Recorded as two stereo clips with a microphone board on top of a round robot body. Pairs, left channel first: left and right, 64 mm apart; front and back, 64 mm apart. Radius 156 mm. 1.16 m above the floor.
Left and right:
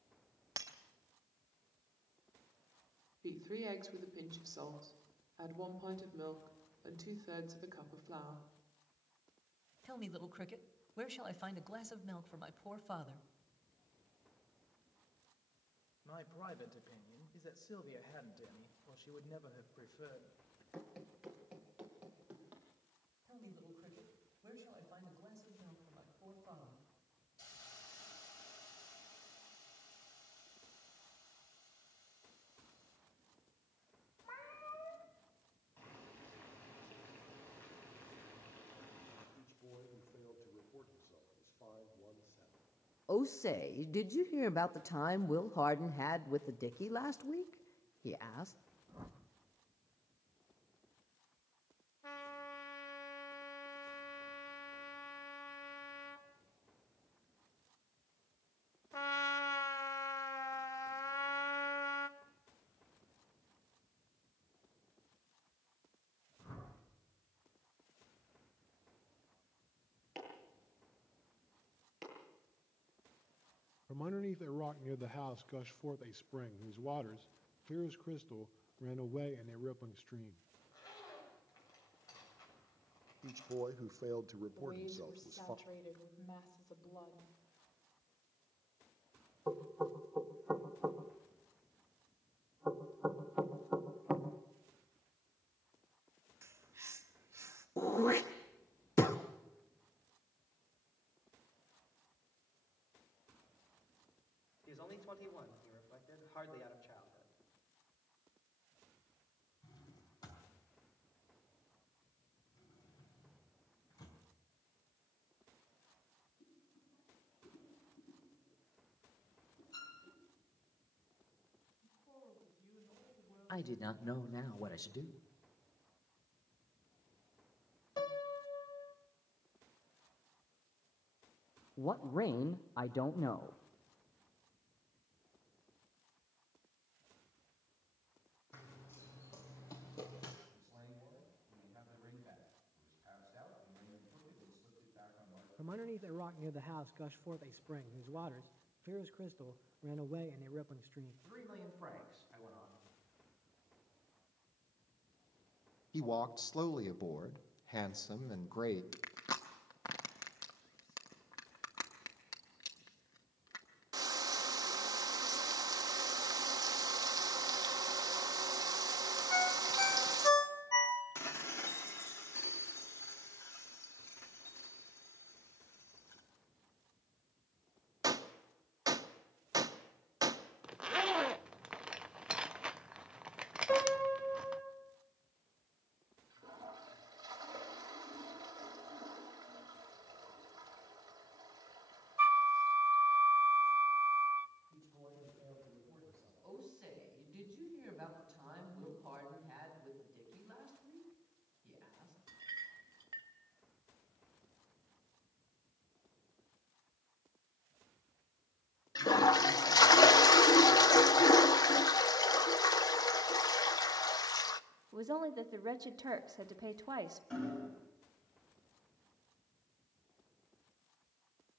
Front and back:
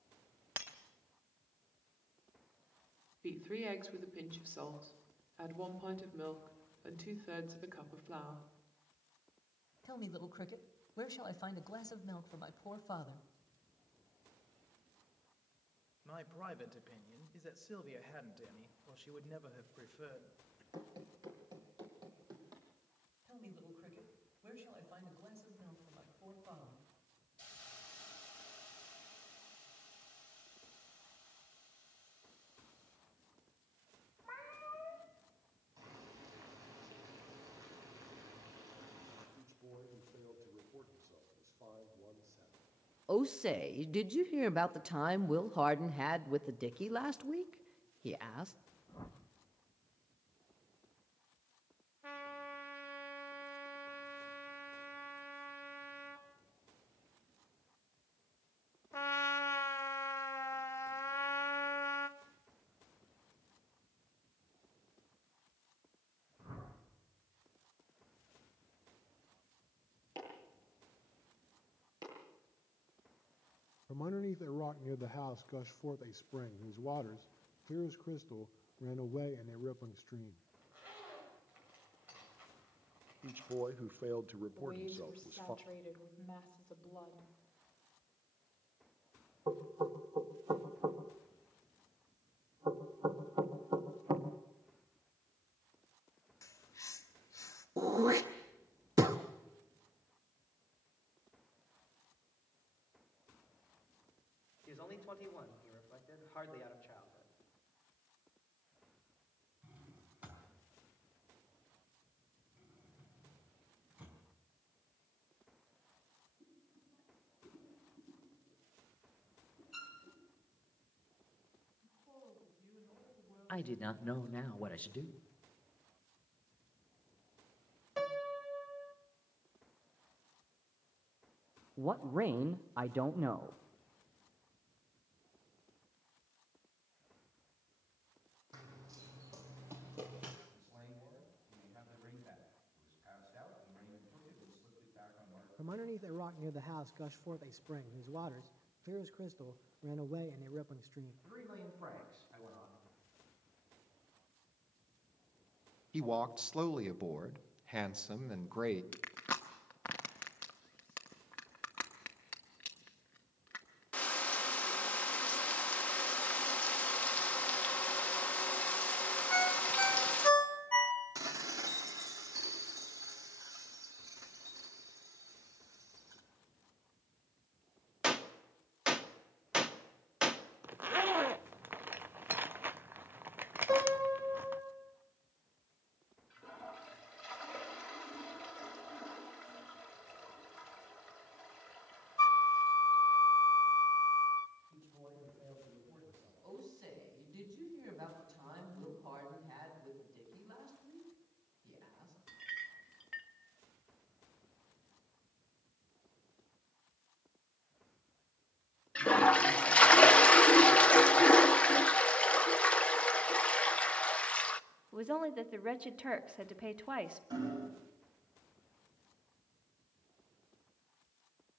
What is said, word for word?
Beat three eggs with a pinch of salt, add one pint of milk and two-thirds of a cup of flour. Tell me, little cricket, where shall I find a glass of milk for my poor father? My private opinion is that Sylvia hadn't any, or she would never have preferred. Tell me, little cricket, where shall I find a glass of milk for my poor father? Each boy who failed to report himself was fined one cent. Oh, say, did you hear about the time Will Hardin had with the Dickie last week? He asked. From underneath a rock near the house gushed forth a spring, whose waters, clear as crystal, ran away in a rippling stream. Each boy who failed to report himself was saturated with masses of blood. He was only twenty-one, he reflected, hardly out of childhood. I did not know now what I should do. What rain, I don't know. From underneath a rock near the house gushed forth a spring, whose waters, clear as crystal, ran away in a rippling stream. Three million francs, I went on. He walked slowly aboard, handsome and great. Oh, say, did you hear about the time Will Hardin had with the Dickie last week? He asked. It was only that the wretched Turks had to pay twice.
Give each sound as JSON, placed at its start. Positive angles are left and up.
{"t": 0.6, "sound": "breaking glass", "azimuth_deg": -115, "distance_m": 0.7}
{"t": 3.2, "sound": "a woman speaking", "azimuth_deg": -115, "distance_m": 2.5}
{"t": 9.8, "sound": "a man speaking", "azimuth_deg": 0, "distance_m": 1.3}
{"t": 16.1, "sound": "a man speaking", "azimuth_deg": 95, "distance_m": 2.0}
{"t": 20.7, "sound": "running footsteps", "azimuth_deg": 170, "distance_m": 1.4}
{"t": 23.2, "sound": "a man speaking", "azimuth_deg": -130, "distance_m": 7.0}
{"t": 27.4, "sound": "a hiss", "azimuth_deg": 70, "distance_m": 6.5}
{"t": 34.2, "sound": "a cat meowing", "azimuth_deg": 90, "distance_m": 6.5}
{"t": 35.8, "sound": "boiling", "azimuth_deg": 150, "distance_m": 9.5}
{"t": 39.4, "sound": "a man speaking", "azimuth_deg": 140, "distance_m": 4.5}
{"t": 43.1, "sound": "a woman speaking", "azimuth_deg": 105, "distance_m": 0.8}
{"t": 48.9, "sound": "a whoosh", "azimuth_deg": -40, "distance_m": 0.5}
{"t": 52.0, "sound": "a trumpet", "azimuth_deg": 120, "distance_m": 3.5}
{"t": 58.9, "sound": "a trumpet", "azimuth_deg": 50, "distance_m": 0.9}
{"t": 66.4, "sound": "a whoosh", "azimuth_deg": 145, "distance_m": 8.5}
{"t": 70.2, "sound": "chopping", "azimuth_deg": -175, "distance_m": 9.0}
{"t": 73.9, "sound": "a man speaking", "azimuth_deg": 10, "distance_m": 0.5}
{"t": 80.6, "sound": "a zipper", "azimuth_deg": 115, "distance_m": 8.0}
{"t": 83.2, "sound": "a man speaking", "azimuth_deg": -120, "distance_m": 0.7}
{"t": 84.6, "sound": "a woman speaking", "azimuth_deg": 70, "distance_m": 4.0}
{"t": 89.5, "sound": "knocking", "azimuth_deg": -165, "distance_m": 1.5}
{"t": 96.4, "sound": "a bird", "azimuth_deg": -40, "distance_m": 0.6}
{"t": 97.8, "sound": "throat clearing", "azimuth_deg": 140, "distance_m": 0.7}
{"t": 104.7, "sound": "a man speaking", "azimuth_deg": 65, "distance_m": 4.5}
{"t": 109.6, "sound": "a drawer", "azimuth_deg": 110, "distance_m": 4.0}
{"t": 116.4, "sound": "boiling", "azimuth_deg": 95, "distance_m": 6.5}
{"t": 119.7, "sound": "a violin", "azimuth_deg": 95, "distance_m": 5.0}
{"t": 121.8, "sound": "a woman speaking", "azimuth_deg": 110, "distance_m": 9.0}
{"t": 123.5, "sound": "a man speaking", "azimuth_deg": 70, "distance_m": 1.4}
{"t": 128.0, "sound": "a piano", "azimuth_deg": 95, "distance_m": 0.8}
{"t": 131.8, "sound": "a man speaking", "azimuth_deg": 120, "distance_m": 0.5}
{"t": 138.5, "sound": "running footsteps", "azimuth_deg": 150, "distance_m": 4.0}
{"t": 140.5, "sound": "a man speaking", "azimuth_deg": -140, "distance_m": 7.0}
{"t": 145.6, "sound": "a man speaking", "azimuth_deg": -145, "distance_m": 0.5}
{"t": 151.2, "sound": "a man speaking", "azimuth_deg": -175, "distance_m": 8.5}
{"t": 155.9, "sound": "a man speaking", "azimuth_deg": 105, "distance_m": 1.0}
{"t": 158.9, "sound": "crushing", "azimuth_deg": 65, "distance_m": 0.6}
{"t": 163.9, "sound": "frying", "azimuth_deg": -70, "distance_m": 0.7}
{"t": 169.3, "sound": "a ringtone", "azimuth_deg": 70, "distance_m": 4.5}
{"t": 171.2, "sound": "dishes clattering", "azimuth_deg": 140, "distance_m": 1.9}
{"t": 178.0, "sound": "a gunshot", "azimuth_deg": -100, "distance_m": 1.3}
{"t": 180.6, "sound": "a zipper", "azimuth_deg": -155, "distance_m": 0.6}
{"t": 183.7, "sound": "a piano", "azimuth_deg": 155, "distance_m": 3.0}
{"t": 186.3, "sound": "a toilet flushing", "azimuth_deg": -95, "distance_m": 1.3}
{"t": 192.2, "sound": "a flute", "azimuth_deg": -30, "distance_m": 0.8}
{"t": 194.7, "sound": "a man speaking", "azimuth_deg": -130, "distance_m": 9.5}
{"t": 196.4, "sound": "a woman speaking", "azimuth_deg": -165, "distance_m": 8.5}
{"t": 202.3, "sound": "a clink", "azimuth_deg": -95, "distance_m": 0.7}
{"t": 208.9, "sound": "a toilet flushing", "azimuth_deg": 70, "distance_m": 0.6}
{"t": 214.9, "sound": "a woman speaking", "azimuth_deg": -105, "distance_m": 1.4}
{"t": 217.3, "sound": "hammering", "azimuth_deg": 170, "distance_m": 6.5}